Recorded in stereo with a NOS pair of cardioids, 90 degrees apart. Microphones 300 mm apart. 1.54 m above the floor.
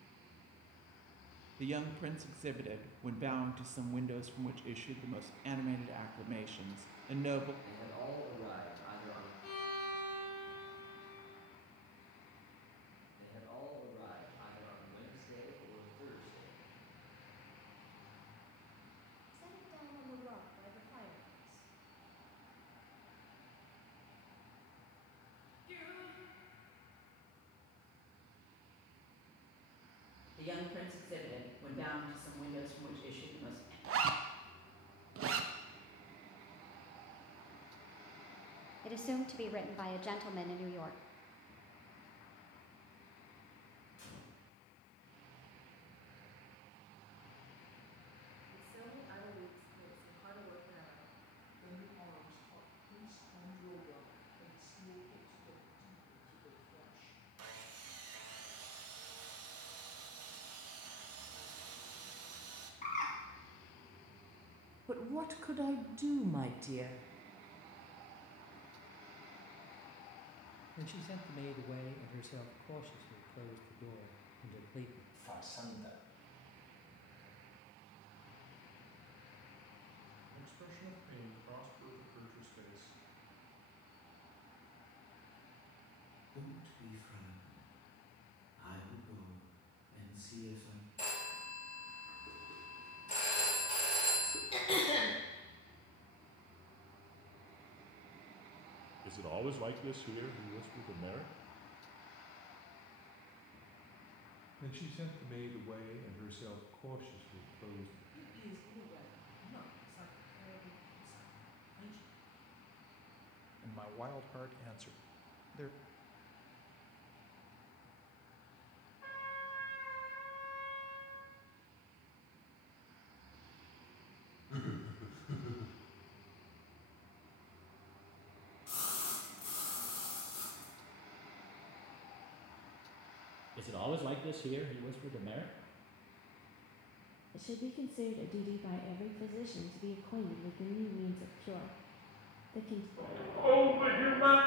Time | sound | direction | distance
1.6 | a woman speaking | 25° right | 0.5 m
7.6 | a man speaking | 55° right | 1.3 m
9.4 | a violin | 60° left | 1.5 m
13.2 | a man speaking | 40° left | 2.5 m
19.3 | a woman speaking | 10° right | 1.8 m
25.7 | singing | 55° left | 1.4 m
30.4 | a woman speaking | straight ahead | 1.9 m
33.8 | a zipper | 50° right | 0.6 m
38.8 | a woman speaking | 5° left | 0.8 m
44.0 | a gunshot | 40° left | 2 m
48.5 | a woman speaking | 45° right | 1.4 m
51.6 | a woman speaking | 30° left | 2.5 m
57.4 | sawing | 55° right | 0.6 m
62.8 | a bird | 25° left | 1.2 m
64.9 | a woman speaking | 10° right | 0.8 m
70.8 | a man speaking | 25° left | 0.8 m
75.1 | a man speaking | 10° left | 2.5 m
80.3 | a man speaking | 50° right | 1.5 m
86.3 | a man speaking | 50° left | 3 m
91.0 | a phone ringing | 25° left | 1.9 m
94.5 | throat clearing | 20° left | 1.3 m
99.0 | a man speaking | 15° right | 0.6 m
104.6 | a man speaking | 5° left | 1.1 m
108.1 | a man speaking | 25° left | 2 m
113.6 | a man speaking | straight ahead | 0.6 m
119.0 | a trumpet | 55° left | 3 m
124.5 | laughter | 45° left | 1.9 m
128.7 | a splash | 60° left | 1.7 m
133.6 | a man speaking | 20° right | 0.7 m
137.3 | a woman speaking | 25° left | 0.6 m
143.0 | a shout | 25° left | 1.6 m